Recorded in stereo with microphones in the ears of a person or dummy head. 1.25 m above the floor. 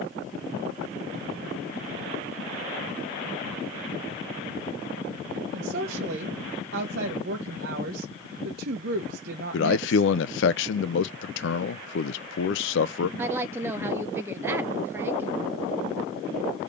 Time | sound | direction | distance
5.5 | a woman speaking | 60° right (ahead or behind) | 1.1 m
9.5 | a man speaking | 70° left (ahead or behind) | 0.9 m
13.2 | a woman speaking | 15° right (ahead or behind) | 0.5 m